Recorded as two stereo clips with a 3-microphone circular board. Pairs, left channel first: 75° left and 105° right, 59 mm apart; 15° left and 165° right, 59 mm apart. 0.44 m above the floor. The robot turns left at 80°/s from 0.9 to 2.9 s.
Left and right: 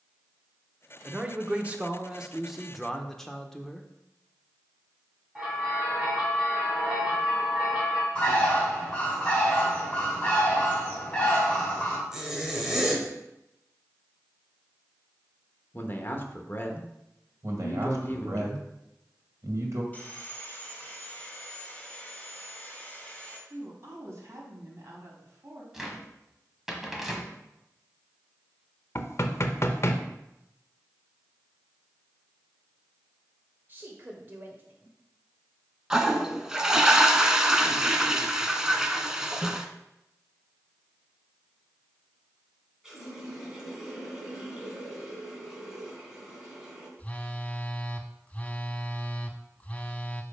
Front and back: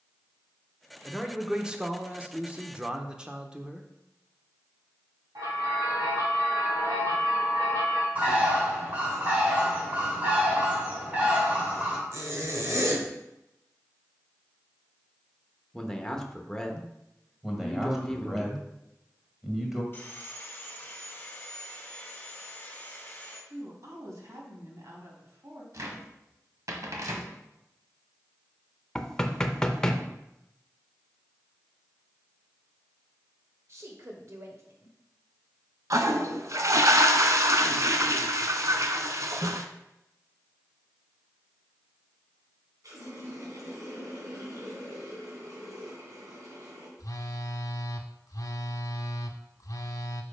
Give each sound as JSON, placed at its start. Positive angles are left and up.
{"t": 1.1, "sound": "a man speaking", "azimuth_deg": -65, "distance_m": 0.7}
{"t": 5.3, "sound": "a bell", "azimuth_deg": 175, "distance_m": 3.0}
{"t": 8.2, "sound": "a bird", "azimuth_deg": 140, "distance_m": 1.9}
{"t": 12.1, "sound": "a zipper", "azimuth_deg": 175, "distance_m": 1.5}
{"t": 15.7, "sound": "a man speaking", "azimuth_deg": 90, "distance_m": 0.9}
{"t": 17.4, "sound": "a man speaking", "azimuth_deg": -80, "distance_m": 1.7}
{"t": 19.9, "sound": "sawing", "azimuth_deg": 35, "distance_m": 1.5}
{"t": 23.5, "sound": "a woman speaking", "azimuth_deg": -145, "distance_m": 2.5}
{"t": 25.7, "sound": "a cupboard door", "azimuth_deg": 170, "distance_m": 1.3}
{"t": 28.9, "sound": "knocking", "azimuth_deg": 90, "distance_m": 0.7}
{"t": 33.7, "sound": "a woman speaking", "azimuth_deg": -150, "distance_m": 1.4}
{"t": 35.9, "sound": "a toilet flushing", "azimuth_deg": 175, "distance_m": 0.7}
{"t": 42.8, "sound": "a running tap", "azimuth_deg": 175, "distance_m": 2.5}
{"t": 47.0, "sound": "a phone buzzing", "azimuth_deg": 5, "distance_m": 0.7}